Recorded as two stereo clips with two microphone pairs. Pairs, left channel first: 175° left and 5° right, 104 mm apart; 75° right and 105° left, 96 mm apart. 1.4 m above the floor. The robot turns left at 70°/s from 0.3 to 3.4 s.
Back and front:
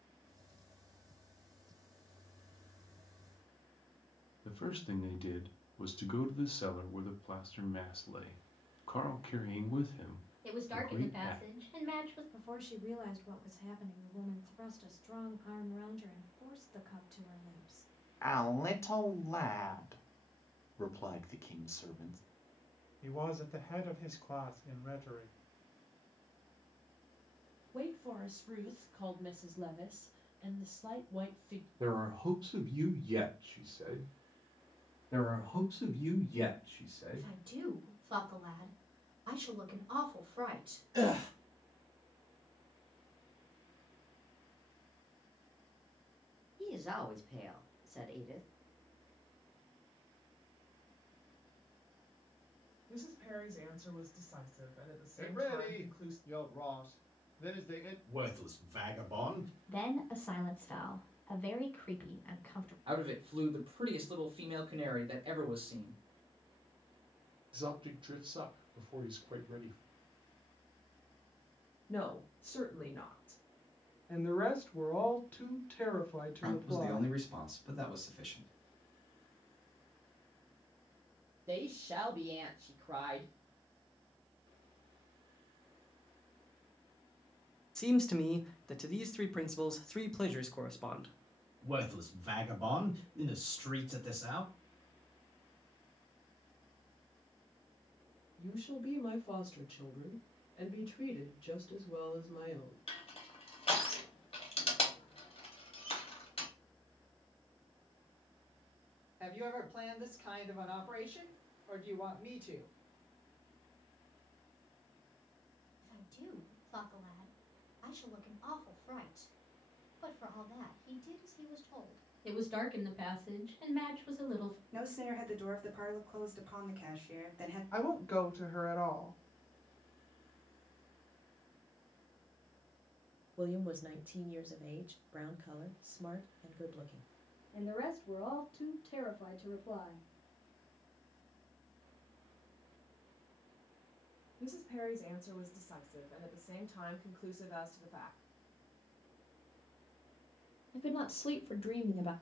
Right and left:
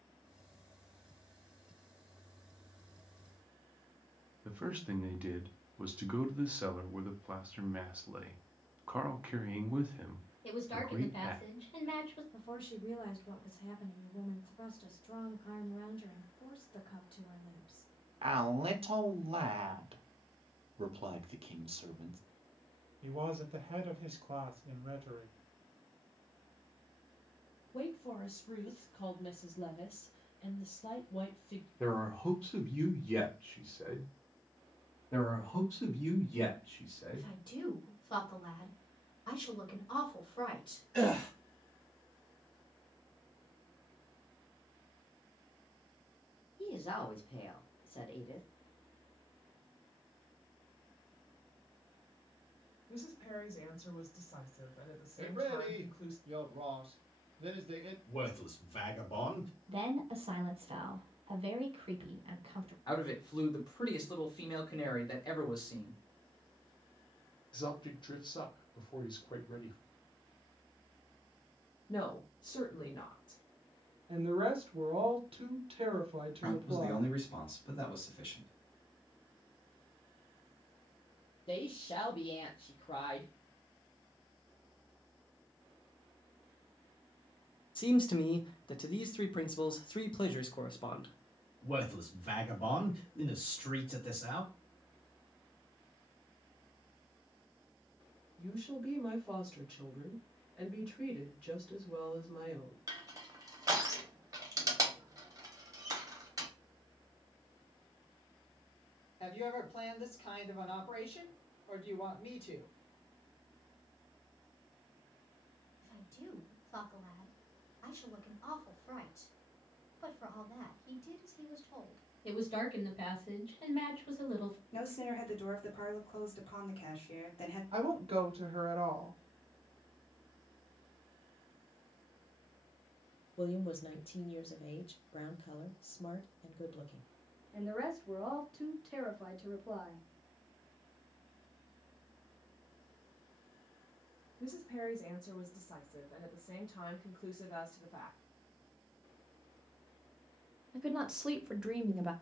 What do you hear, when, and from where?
4.5 s a man speaking: 175° right, 0.5 m
10.4 s a woman speaking: 85° right, 1.6 m
12.3 s a woman speaking: 95° right, 1.2 m
18.2 s a man speaking: 110° left, 0.5 m
23.0 s a man speaking: 105° left, 0.7 m
27.7 s a woman speaking: 80° right, 0.7 m
31.8 s a man speaking: straight ahead, 0.5 m
35.1 s a man speaking: 125° right, 1.0 m
37.1 s a woman speaking: 40° right, 1.3 m
40.9 s a gasp: 5° right, 1.3 m
46.6 s a woman speaking: 95° right, 0.9 m
52.9 s a woman speaking: 85° right, 1.6 m
55.2 s a man speaking: 100° left, 0.7 m
58.1 s a man speaking: 65° right, 1.3 m
59.7 s a woman speaking: 100° left, 0.8 m
62.9 s a man speaking: 30° right, 0.9 m
67.5 s a man speaking: 40° right, 0.9 m
71.9 s a woman speaking: 110° right, 0.7 m
74.1 s a woman speaking: 100° left, 0.8 m
76.4 s a man speaking: 95° right, 1.6 m
81.5 s a woman speaking: 65° right, 0.5 m
87.8 s a man speaking: 100° right, 0.6 m
91.6 s a man speaking: 70° right, 1.6 m
98.4 s a woman speaking: 160° right, 1.3 m
102.9 s crushing: 160° left, 0.8 m
109.2 s a woman speaking: 80° right, 1.4 m
115.8 s a woman speaking: 135° right, 1.3 m
122.2 s a woman speaking: 95° right, 1.4 m
124.7 s a woman speaking: 85° right, 1.4 m
127.7 s a woman speaking: 105° left, 0.8 m
133.4 s a woman speaking: 80° right, 0.6 m
137.5 s a woman speaking: 160° right, 0.7 m
144.4 s a woman speaking: 115° right, 0.8 m
150.7 s a woman speaking: 170° right, 0.7 m